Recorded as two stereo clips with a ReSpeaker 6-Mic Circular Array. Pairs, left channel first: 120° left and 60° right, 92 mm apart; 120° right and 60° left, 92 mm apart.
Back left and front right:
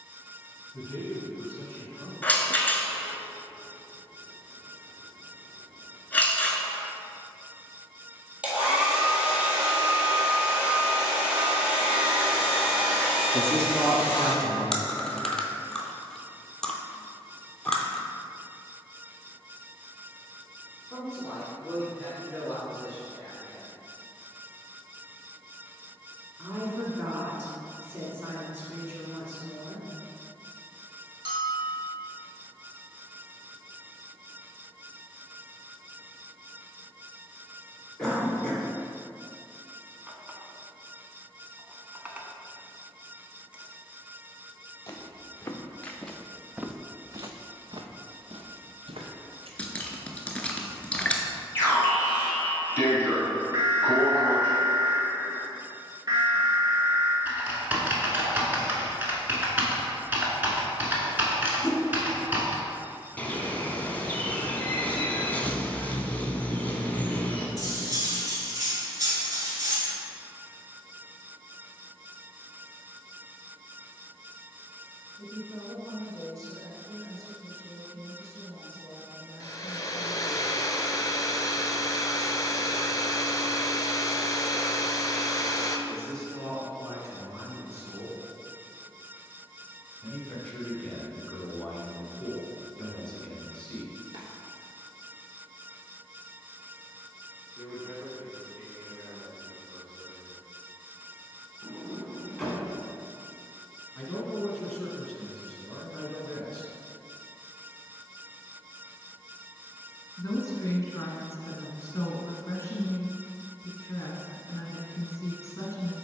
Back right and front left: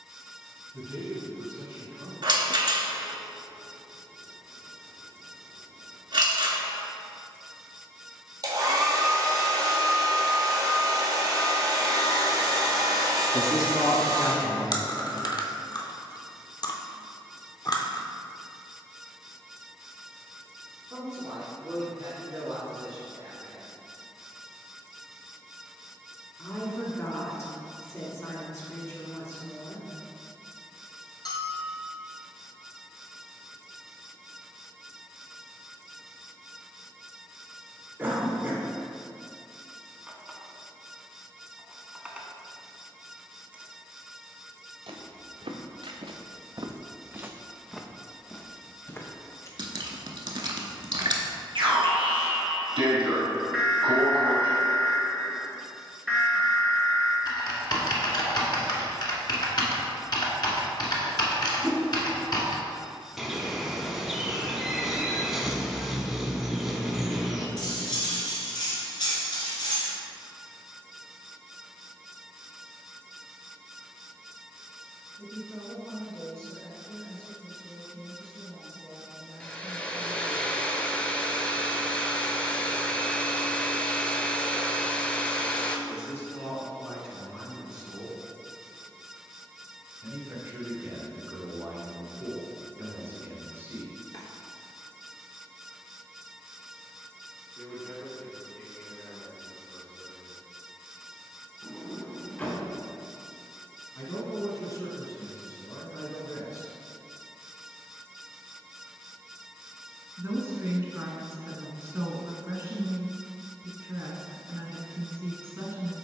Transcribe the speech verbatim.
그게 있었을까? Das ist nur Fernsehen. Sounds like William had no opposition to advertising. I forgot, said Simon Screecher once more. Danger. Core approaching. If you fell upon the day Sir Ector and Sir Percival came to Sir Launcelot in nineteen twenty. Does this law apply to body and soul? Then he ventured again at the girl lying in the pool, and once again in the sea. They would never think of taking a man like me for a surgeon. I don't know what your circumstances are, and I don't ask. Those strange garments had looked so refreshingly picturesque, and I had conceived such an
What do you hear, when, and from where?
0.7 s a man speaking: 75° left, 1.5 m
2.2 s a rattle: 50° left, 0.6 m
8.4 s a hair dryer: 15° left, 1.4 m
13.3 s a man speaking: 100° right, 1.4 m
14.7 s chewing: 160° right, 0.7 m
20.9 s a man speaking: 35° left, 1.6 m
26.4 s a woman speaking: 105° right, 1.5 m
31.2 s a bell: 85° right, 0.9 m
38.0 s a cough: 50° left, 1.3 m
40.1 s a running tap: straight ahead, 0.8 m
44.9 s footsteps: 60° left, 1.2 m; by 49.5 s 65° right, 1.4 m
49.6 s dripping: 45° left, 0.7 m
51.5 s an alarm: 55° left, 1.9 m
53.5 s an alarm: 30° right, 1.6 m
57.2 s typing on a keyboard: 125° right, 1.2 m
61.6 s a whoosh: 145° left, 1.2 m
63.2 s a bird: 145° left, 0.7 m
67.6 s cutlery clinking: 100° right, 1.4 m
75.2 s a woman speaking: 40° right, 1.6 m
79.4 s a hair dryer: 165° left, 0.6 m
85.9 s a man speaking: 80° right, 1.8 m
90.0 s a man speaking: 55° left, 1.2 m
94.1 s a drawer: 75° right, 1.2 m
97.6 s a man speaking: 55° right, 1.7 m
101.6 s a sliding door: 155° right, 1.4 m
104.0 s a man speaking: 155° right, 1.7 m
110.2 s a woman speaking: 100° left, 1.3 m